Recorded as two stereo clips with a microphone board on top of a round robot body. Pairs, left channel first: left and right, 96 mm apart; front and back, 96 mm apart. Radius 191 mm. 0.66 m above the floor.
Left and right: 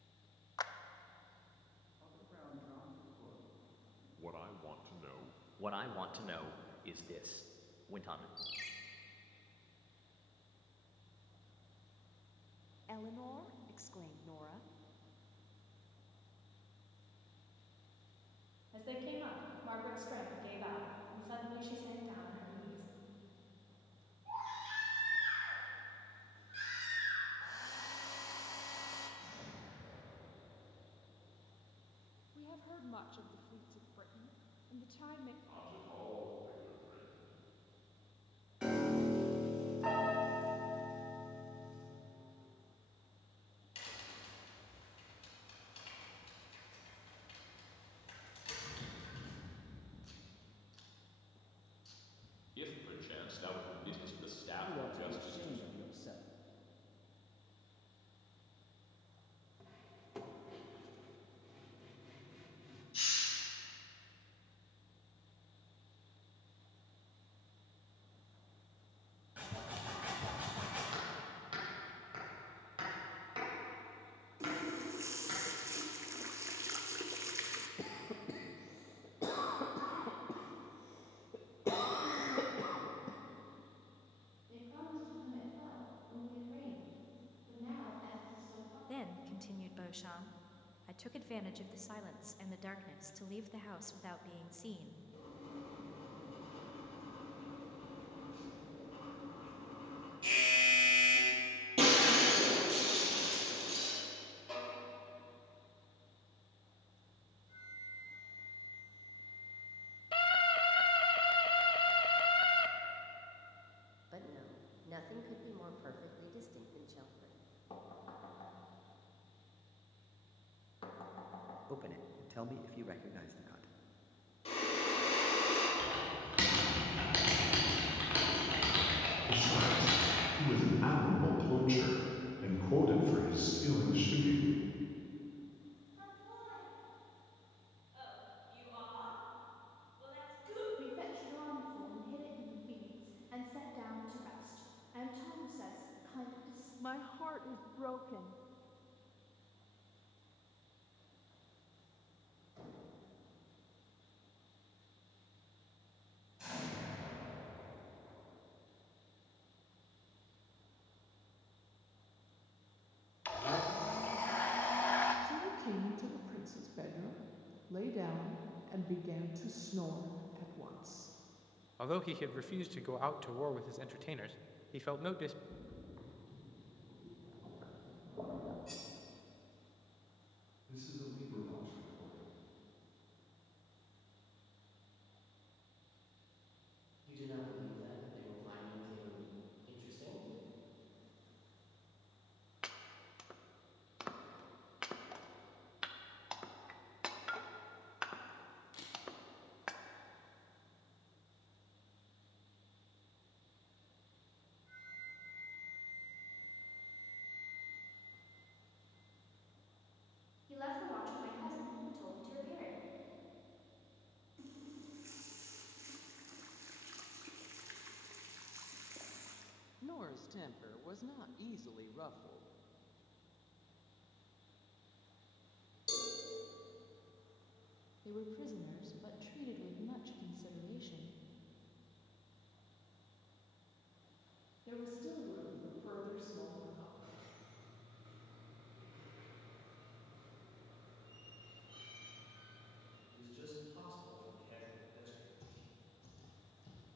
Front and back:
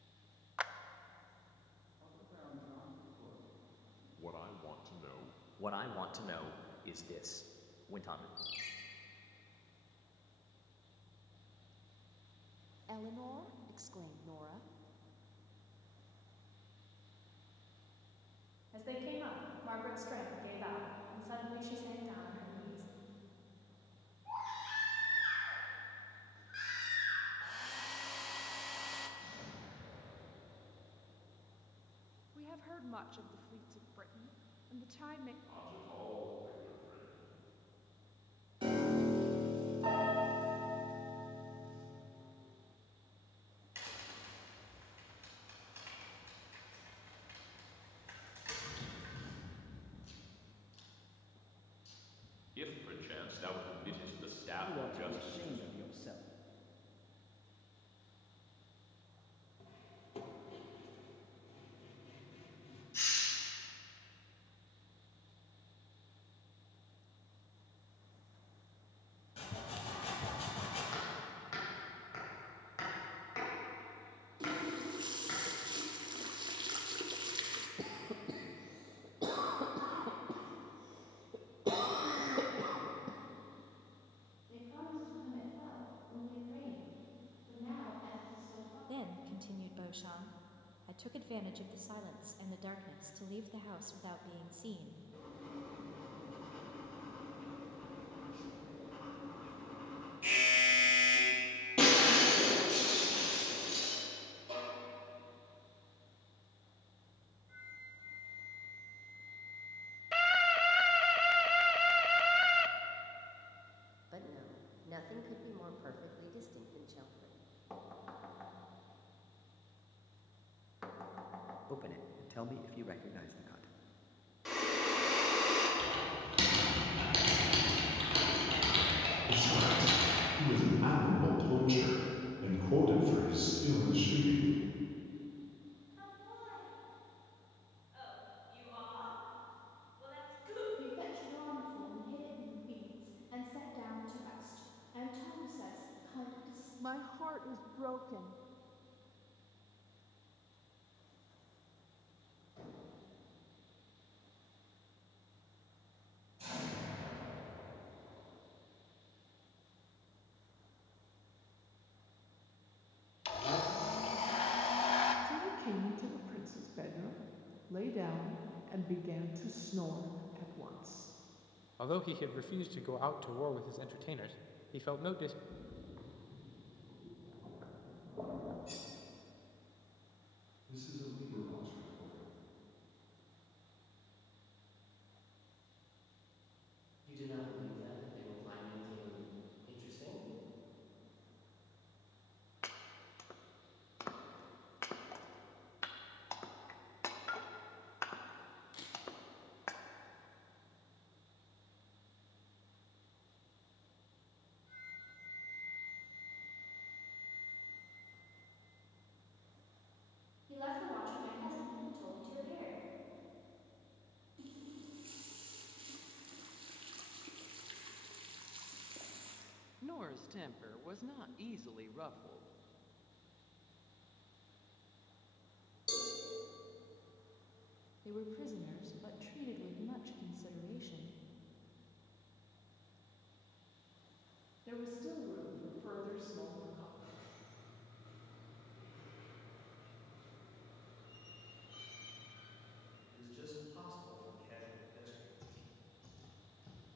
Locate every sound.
0.6 s a clap: 105° left, 0.6 m
2.0 s a man speaking: 160° right, 2 m
4.2 s a man speaking: 30° right, 0.6 m
5.6 s a man speaking: 25° right, 0.8 m
8.4 s a ringtone: straight ahead, 0.5 m
12.9 s a woman speaking: 145° left, 0.7 m
18.7 s a woman speaking: 125° right, 1.8 m
24.2 s a baby crying: 95° right, 3.5 m
27.4 s a hair dryer: 90° left, 1.3 m
29.2 s an explosion: 150° left, 3 m
32.4 s a woman speaking: 100° left, 0.8 m
35.4 s a man speaking: 125° right, 3 m
38.6 s a piano: 170° right, 2 m
43.8 s a crack: 115° left, 1.2 m
48.5 s chewing: straight ahead, 1.6 m
52.6 s a man speaking: 110° left, 1.6 m
54.6 s a man speaking: 75° left, 0.9 m
59.6 s cutlery clinking: 5° right, 1.3 m
62.9 s a hiss: 65° left, 2.5 m
69.4 s sawing: 15° right, 1.3 m
70.9 s hammering: 60° right, 3 m
74.4 s a running tap: 150° right, 0.7 m
77.8 s a cough: 150° left, 0.8 m
84.5 s a woman speaking: 50° right, 3.5 m
88.9 s a woman speaking: 175° left, 0.8 m
95.1 s writing: 80° left, 1.9 m
100.2 s an alarm: 110° right, 3.5 m
101.8 s breaking glass: 80° right, 3 m
104.5 s a violin: 175° right, 2.5 m
107.5 s a flute: 100° left, 1.2 m
110.1 s a scream: 95° left, 0.9 m
114.1 s a woman speaking: 140° right, 1.0 m
117.7 s knocking: 90° left, 1.3 m
121.7 s a man speaking: 45° right, 0.9 m
124.5 s breathing: 90° left, 2.5 m
125.8 s typing on a keyboard: 165° right, 2 m
129.3 s a man speaking: 165° left, 2.5 m
136.0 s laughter: 105° right, 4 m
140.8 s a woman speaking: 20° right, 1.4 m
146.8 s a woman speaking: 150° left, 0.6 m
152.6 s knocking: 40° right, 3 m
156.4 s an explosion: 175° right, 3.5 m
163.2 s a blender: 20° left, 0.6 m
165.2 s a woman speaking: 130° right, 0.9 m
171.8 s a man speaking: 5° right, 0.6 m
175.5 s a splash: 135° right, 1.5 m
178.7 s cutlery clinking: straight ahead, 2.5 m
180.7 s a man speaking: 160° right, 4 m
187.1 s a man speaking: 55° right, 4 m
192.6 s chopping: 20° right, 1.0 m
198.7 s a camera shutter: 45° left, 0.5 m
204.7 s a flute: 155° right, 4 m
210.5 s a woman speaking: straight behind, 3 m
214.4 s a running tap: 155° right, 0.7 m
219.8 s a woman speaking: 105° left, 0.6 m
225.9 s a cowbell: 45° left, 2.5 m
228.1 s a woman speaking: 50° left, 1.2 m
234.7 s a woman speaking: 85° left, 1.8 m
237.0 s a squeak: 50° right, 0.8 m
243.1 s a man speaking: 95° right, 4 m
245.4 s footsteps: 90° left, 2.5 m; by 246.9 s 70° left, 2.5 m